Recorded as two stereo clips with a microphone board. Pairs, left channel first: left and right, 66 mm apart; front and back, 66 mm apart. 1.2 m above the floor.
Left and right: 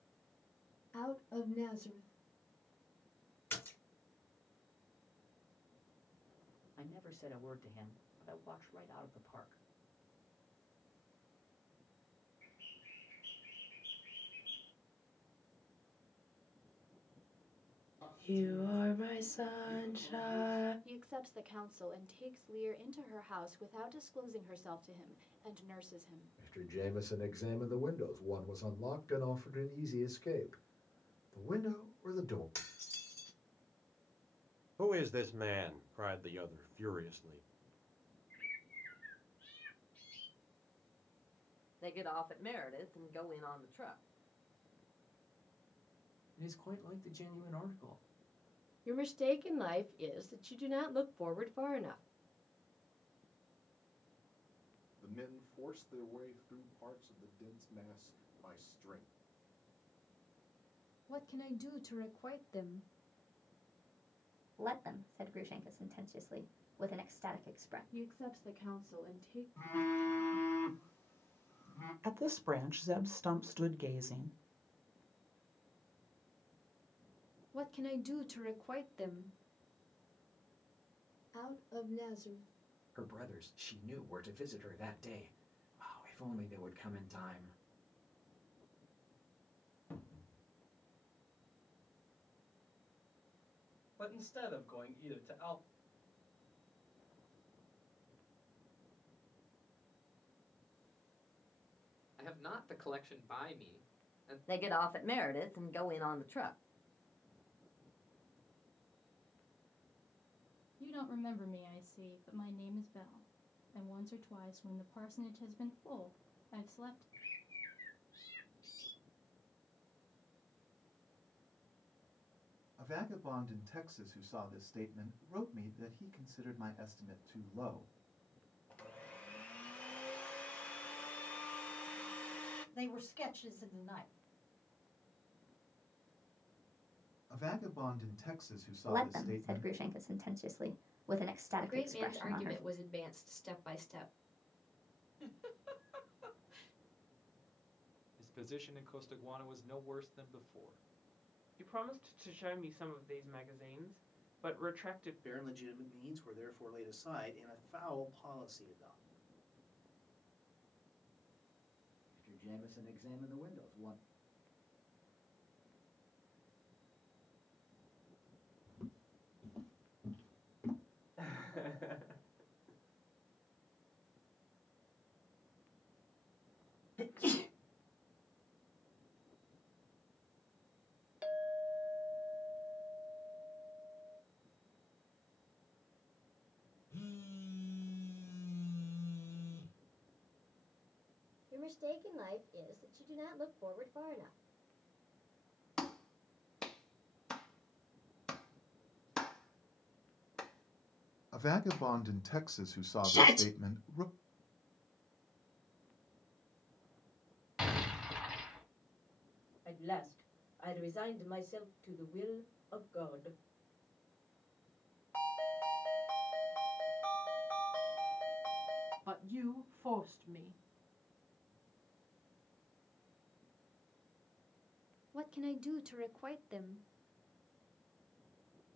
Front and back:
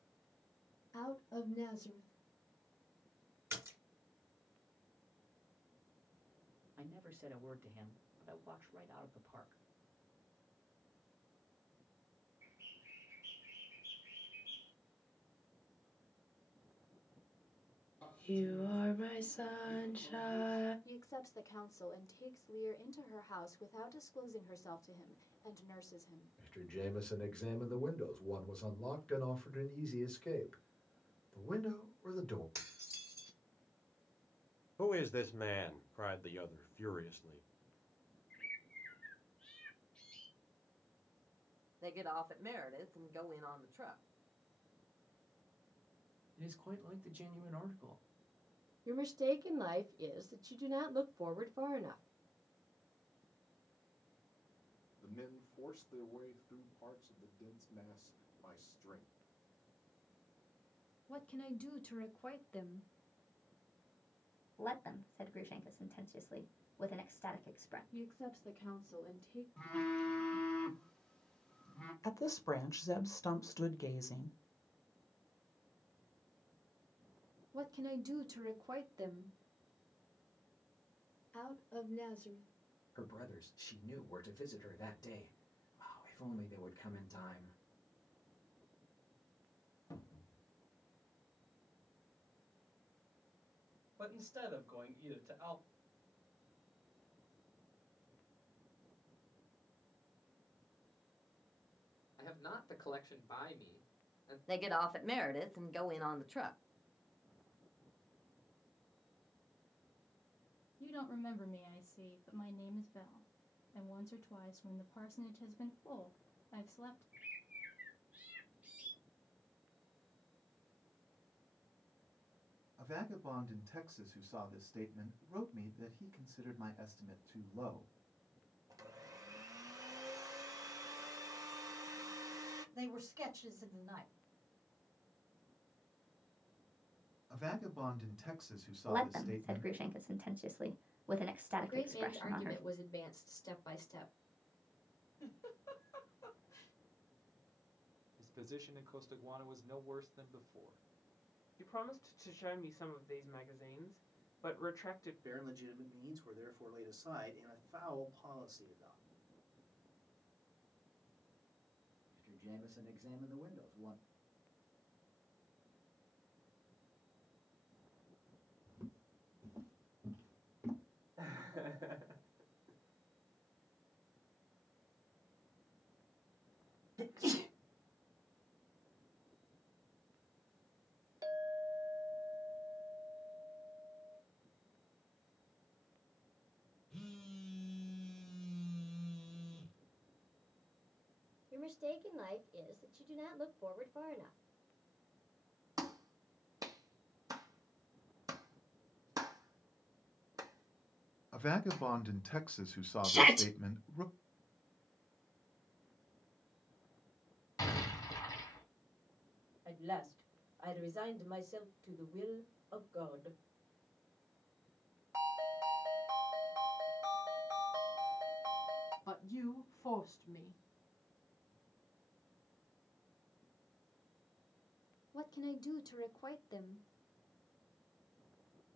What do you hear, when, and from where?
0.9 s a woman speaking: 30° left, 1.0 m
3.5 s a splash: 140° left, 2.0 m
6.8 s a man speaking: 125° left, 1.3 m
12.4 s a bird: 135° left, 0.8 m
18.0 s singing: 60° left, 1.0 m
20.9 s a woman speaking: 20° right, 0.7 m
26.4 s a man speaking: 75° left, 1.5 m
32.5 s dishes clattering: 140° left, 1.6 m
34.8 s a man speaking: 50° right, 0.6 m
38.3 s a bird: 60° left, 1.0 m
41.8 s a woman speaking: 145° left, 0.9 m
46.4 s a man speaking: 115° left, 1.1 m
48.9 s a woman speaking: 170° right, 0.6 m
55.0 s a man speaking: 30° left, 1.1 m
61.1 s a woman speaking: 70° left, 0.8 m
64.6 s a woman speaking: 45° right, 0.8 m
67.9 s a woman speaking: 65° left, 1.2 m
69.6 s a phone buzzing: 70° left, 0.8 m
72.0 s a woman speaking: 40° right, 0.6 m
77.5 s a woman speaking: straight behind, 1.0 m
81.3 s a woman speaking: 70° left, 1.5 m
83.0 s a man speaking: 5° right, 1.0 m
89.9 s a cupboard door: 30° left, 0.9 m
94.0 s a man speaking: 140° left, 1.8 m
102.2 s a man speaking: 5° left, 1.2 m
104.5 s a woman speaking: 90° left, 0.6 m
110.8 s a woman speaking: 45° left, 0.9 m
117.1 s a bird: 115° left, 0.8 m
122.8 s a man speaking: 145° right, 1.1 m
128.7 s a blender: 155° left, 0.7 m
132.8 s a man speaking: 145° left, 1.9 m
137.3 s a man speaking: 95° left, 1.2 m
138.9 s a woman speaking: 115° right, 0.8 m
141.6 s a woman speaking: 5° left, 1.4 m
145.2 s a giggle: 5° right, 1.2 m
148.2 s a man speaking: straight behind, 0.8 m
151.6 s a woman speaking: 25° right, 0.9 m
155.2 s a man speaking: straight behind, 1.2 m
162.1 s a man speaking: 145° left, 1.9 m
168.7 s footsteps: 170° right, 1.5 m; by 170.8 s 135° left, 2.0 m
171.2 s laughter: 165° left, 1.1 m
177.0 s a sneeze: 150° left, 1.5 m
181.2 s a clink: 160° right, 0.6 m
186.9 s a phone buzzing: 80° left, 0.7 m
191.5 s a woman speaking: 115° right, 0.6 m
195.8 s a clap: 165° left, 0.8 m
201.3 s a man speaking: 70° left, 0.6 m
203.0 s a shout: 95° left, 1.0 m
207.6 s an explosion: 10° right, 1.5 m
209.7 s a woman speaking: 140° left, 1.7 m
215.1 s a ringtone: 140° left, 1.7 m
219.1 s a woman speaking: 35° right, 0.9 m
225.1 s a woman speaking: 15° right, 0.6 m